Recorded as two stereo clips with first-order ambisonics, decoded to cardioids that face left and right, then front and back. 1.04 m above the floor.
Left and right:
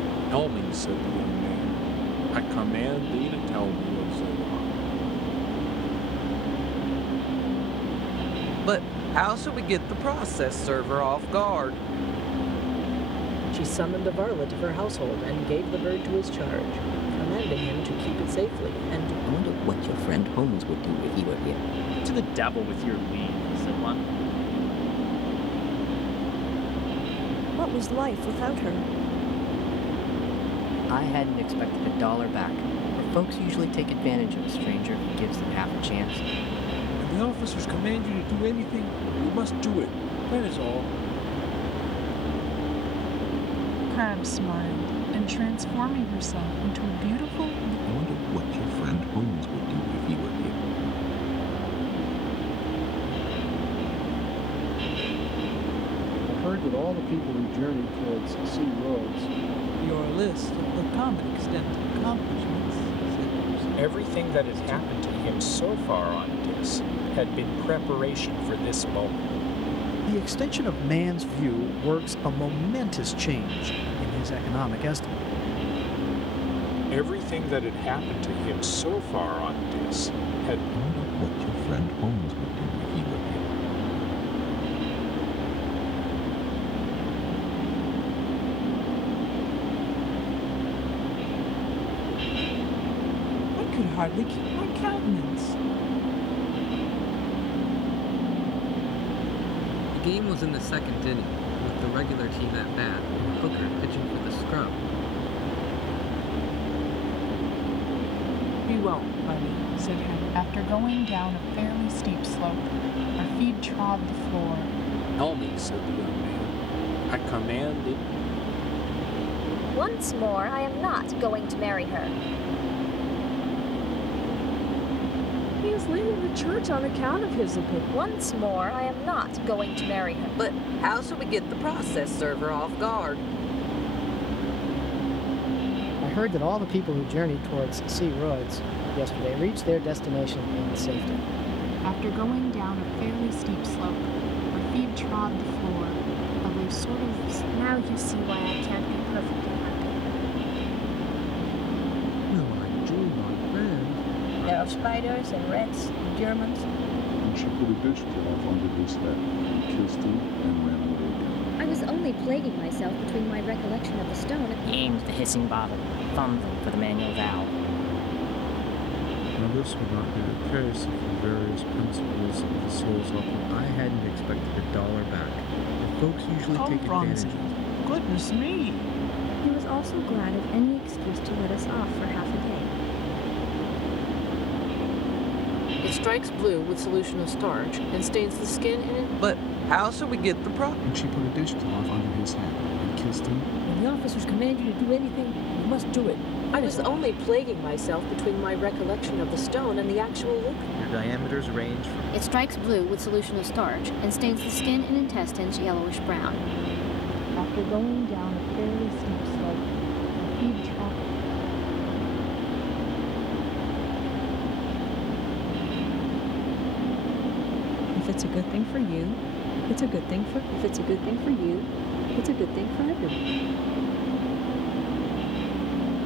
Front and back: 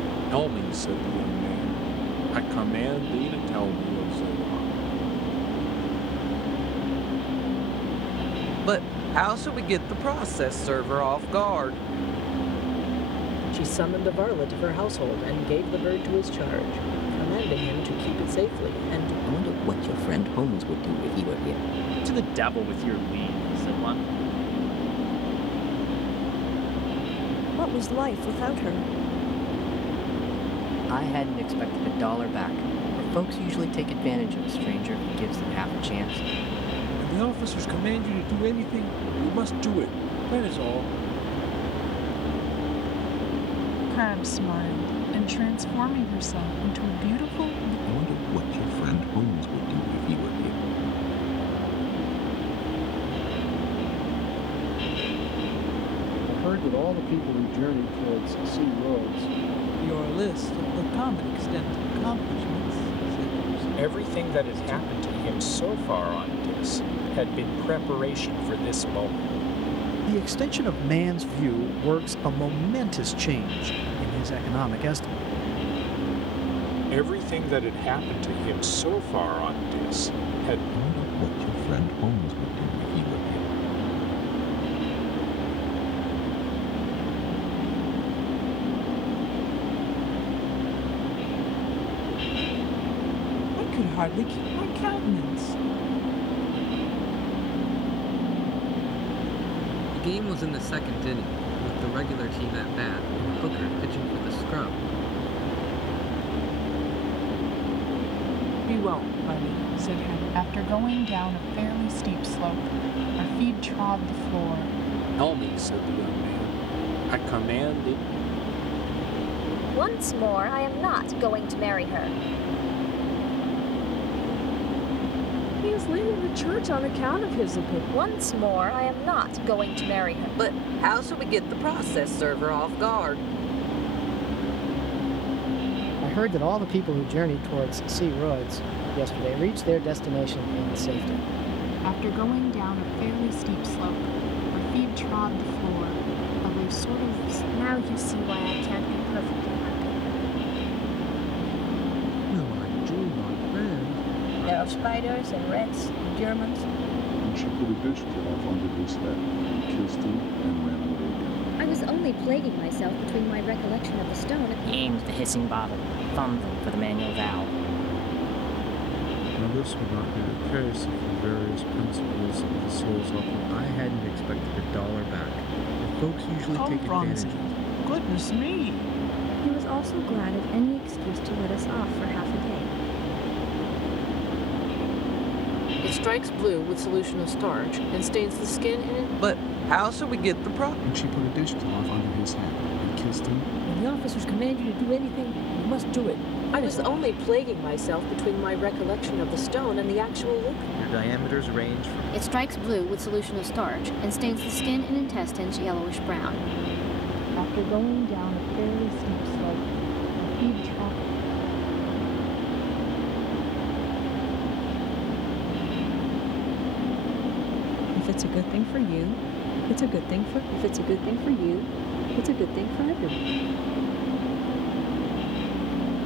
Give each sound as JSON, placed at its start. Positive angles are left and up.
{"t": 0.3, "sound": "a man speaking", "azimuth_deg": -130}
{"t": 8.7, "sound": "a woman speaking", "azimuth_deg": -130}
{"t": 13.5, "sound": "a man speaking", "azimuth_deg": -20}
{"t": 19.3, "sound": "a man speaking", "azimuth_deg": 55}
{"t": 22.1, "sound": "a man speaking", "azimuth_deg": 140}
{"t": 27.6, "sound": "a woman speaking", "azimuth_deg": -40}
{"t": 30.9, "sound": "a man speaking", "azimuth_deg": 85}
{"t": 37.0, "sound": "a man speaking", "azimuth_deg": 140}
{"t": 43.9, "sound": "a woman speaking", "azimuth_deg": -30}
{"t": 47.9, "sound": "a man speaking", "azimuth_deg": -10}
{"t": 56.3, "sound": "a man speaking", "azimuth_deg": 0}
{"t": 59.8, "sound": "a woman speaking", "azimuth_deg": -75}
{"t": 63.8, "sound": "a man speaking", "azimuth_deg": 55}
{"t": 70.1, "sound": "a man speaking", "azimuth_deg": 160}
{"t": 76.9, "sound": "a man speaking", "azimuth_deg": 155}
{"t": 80.7, "sound": "a man speaking", "azimuth_deg": 10}
{"t": 93.6, "sound": "a woman speaking", "azimuth_deg": 30}
{"t": 99.9, "sound": "a man speaking", "azimuth_deg": 95}
{"t": 108.7, "sound": "a woman speaking", "azimuth_deg": 120}
{"t": 110.3, "sound": "a woman speaking", "azimuth_deg": 130}
{"t": 115.2, "sound": "a man speaking", "azimuth_deg": 165}
{"t": 119.7, "sound": "a woman speaking", "azimuth_deg": 20}
{"t": 125.6, "sound": "a woman speaking", "azimuth_deg": -25}
{"t": 127.9, "sound": "a woman speaking", "azimuth_deg": 175}
{"t": 130.4, "sound": "a woman speaking", "azimuth_deg": 165}
{"t": 136.0, "sound": "a man speaking", "azimuth_deg": 160}
{"t": 141.8, "sound": "a woman speaking", "azimuth_deg": -25}
{"t": 147.5, "sound": "a woman speaking", "azimuth_deg": -65}
{"t": 152.2, "sound": "a man speaking", "azimuth_deg": 75}
{"t": 154.5, "sound": "a woman speaking", "azimuth_deg": 50}
{"t": 157.2, "sound": "a man speaking", "azimuth_deg": 90}
{"t": 161.6, "sound": "a woman speaking", "azimuth_deg": 15}
{"t": 164.7, "sound": "a man speaking", "azimuth_deg": 115}
{"t": 169.4, "sound": "a man speaking", "azimuth_deg": 50}
{"t": 173.5, "sound": "a man speaking", "azimuth_deg": 95}
{"t": 176.5, "sound": "a woman speaking", "azimuth_deg": 45}
{"t": 179.4, "sound": "a woman speaking", "azimuth_deg": 120}
{"t": 185.8, "sound": "a woman speaking", "azimuth_deg": 50}
{"t": 189.2, "sound": "a woman speaking", "azimuth_deg": -130}
{"t": 190.8, "sound": "a man speaking", "azimuth_deg": 30}
{"t": 193.7, "sound": "a man speaking", "azimuth_deg": 105}
{"t": 196.5, "sound": "a woman speaking", "azimuth_deg": 40}
{"t": 200.8, "sound": "a man speaking", "azimuth_deg": -5}
{"t": 202.1, "sound": "a woman speaking", "azimuth_deg": 85}
{"t": 207.4, "sound": "a woman speaking", "azimuth_deg": -150}
{"t": 217.9, "sound": "a woman speaking", "azimuth_deg": 20}
{"t": 220.5, "sound": "a woman speaking", "azimuth_deg": -140}